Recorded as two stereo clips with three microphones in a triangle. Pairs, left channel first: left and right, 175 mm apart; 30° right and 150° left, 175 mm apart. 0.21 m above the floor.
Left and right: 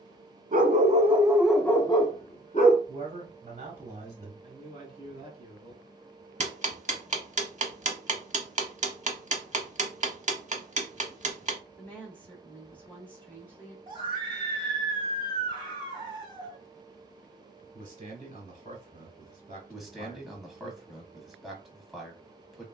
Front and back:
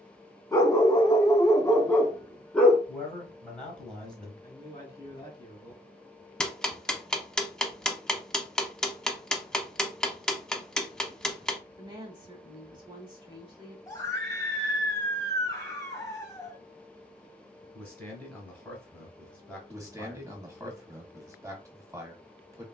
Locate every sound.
0.5 s a dog barking: 100° right, 0.7 m; by 2.8 s 55° left, 1.1 m
2.9 s a man speaking: 110° right, 1.2 m
4.4 s a man speaking: 70° right, 1.0 m
6.4 s ticking: 115° right, 0.5 m
11.8 s a woman speaking: 160° left, 1.6 m
13.9 s a scream: 70° right, 1.6 m
17.7 s a man speaking: 95° right, 1.1 m
19.7 s a man speaking: 175° right, 1.0 m